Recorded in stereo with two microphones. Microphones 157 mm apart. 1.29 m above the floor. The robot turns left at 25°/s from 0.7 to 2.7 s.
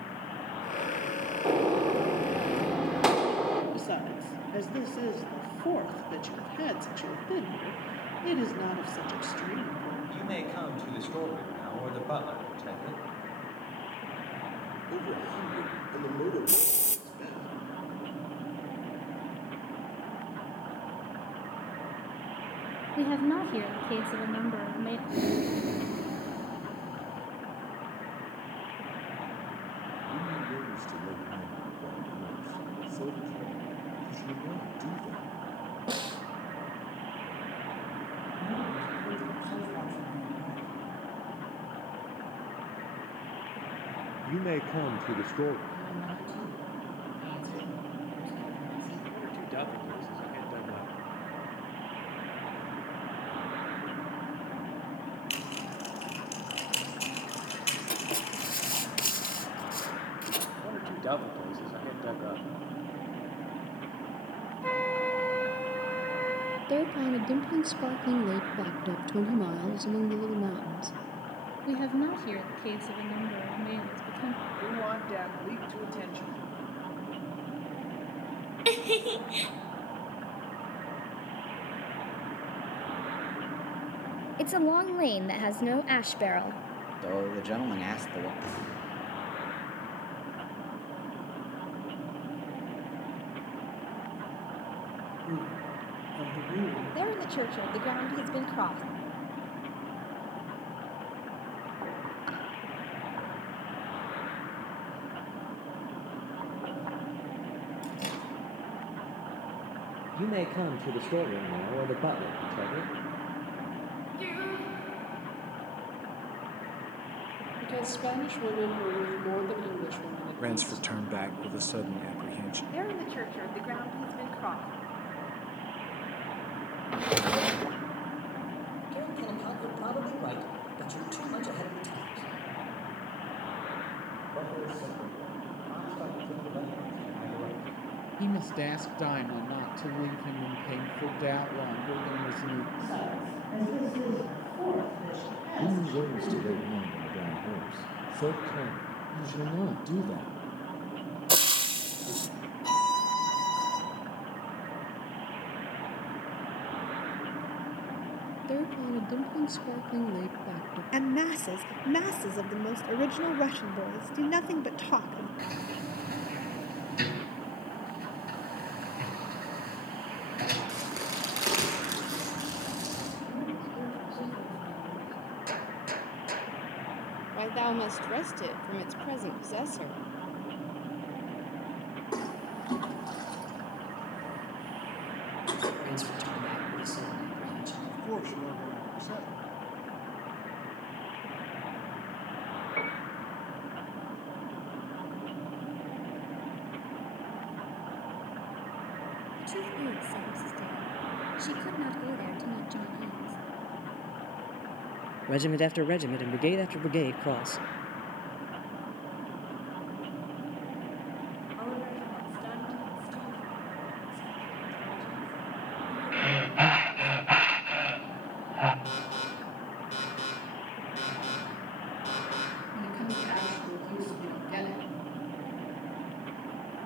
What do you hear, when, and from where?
1.4 s a gunshot: 145° right, 5 m; by 3.6 s 175° right, 5 m
3.7 s a woman speaking: 65° left (ahead or behind), 2.5 m
10.1 s a man speaking: 5° left (ahead or behind), 6.5 m
14.9 s a man speaking: 80° left, 4.5 m
16.5 s a hiss: 50° left (ahead or behind), 1.1 m
23.0 s a woman speaking: 10° left (ahead or behind), 2 m
25.1 s breathing: 80° right, 1.9 m
30.1 s a man speaking: 20° right (ahead or behind), 1.5 m
35.9 s a snare drum: 30° right (ahead or behind), 2 m
38.4 s a woman speaking: 15° left (ahead or behind), 7.5 m
44.3 s a man speaking: 75° left (ahead or behind), 0.8 m
45.7 s a woman speaking: 10° right (ahead or behind), 7.5 m
49.1 s a man speaking: 85° left, 2.5 m
55.3 s typing on a keyboard: 40° left (ahead or behind), 4 m
57.9 s writing: 65° left (ahead or behind), 1.5 m
60.6 s a man speaking: 25° right (ahead or behind), 3 m
64.6 s a flute: 10° left (ahead or behind), 1.2 m
66.7 s a woman speaking: 30° right (ahead or behind), 1.0 m
71.7 s a woman speaking: 85° left, 1.6 m
74.4 s a woman speaking: 10° left (ahead or behind), 3.5 m
78.7 s a giggle: 45° right (ahead or behind), 1.2 m
84.4 s a woman speaking: 65° left (ahead or behind), 0.7 m
87.0 s a man speaking: 5° left (ahead or behind), 1.9 m
88.4 s an explosion: 15° left (ahead or behind), 4 m
95.2 s a man speaking: 40° right (ahead or behind), 3 m
97.0 s a woman speaking: 30° left (ahead or behind), 1.7 m
101.8 s knocking: 30° right (ahead or behind), 7 m
107.8 s a microwave: 60° left (ahead or behind), 4.5 m
110.2 s a man speaking: 60° right (ahead or behind), 1.4 m
114.2 s singing: 10° left (ahead or behind), 5.5 m
117.6 s a woman speaking: 35° left (ahead or behind), 3 m
120.4 s a man speaking: 15° right (ahead or behind), 0.6 m
122.7 s a woman speaking: 10° left (ahead or behind), 3.5 m
126.9 s a drawer: 10° right (ahead or behind), 0.9 m
128.9 s a man speaking: 35° left (ahead or behind), 5.5 m
134.3 s a man speaking: 20° right (ahead or behind), 5.5 m
138.2 s a woman speaking: 65° left (ahead or behind), 1.2 m
142.8 s a woman speaking: 15° right (ahead or behind), 9.5 m
145.6 s a man speaking: 25° left (ahead or behind), 1.4 m
151.3 s frying: 35° right (ahead or behind), 1.3 m
152.6 s a violin: 25° left (ahead or behind), 4 m
158.5 s a woman speaking: 70° left (ahead or behind), 1.1 m
160.9 s a woman speaking: 55° left (ahead or behind), 0.8 m
165.4 s a sliding door: 80° right, 4 m
170.7 s a crack: 25° right (ahead or behind), 10 m
173.3 s a woman speaking: 65° left (ahead or behind), 6 m
175.5 s a gunshot: 65° right (ahead or behind), 1.1 m
177.3 s a woman speaking: 45° left (ahead or behind), 0.7 m
182.1 s a toilet flushing: 25° left (ahead or behind), 2.5 m
185.8 s a man speaking: 65° right (ahead or behind), 5 m
187.8 s a man speaking: 15° left (ahead or behind), 2.5 m
192.8 s a piano: 45° right (ahead or behind), 0.8 m
199.4 s a woman speaking: 85° right, 1.9 m
205.3 s a man speaking: 65° left (ahead or behind), 0.6 m
211.6 s a woman speaking: centre (ahead or behind), 5.5 m
216.1 s breathing: 10° right (ahead or behind), 1.4 m
218.8 s an alarm: 45° left (ahead or behind), 8 m
222.8 s a woman speaking: 60° left (ahead or behind), 7.5 m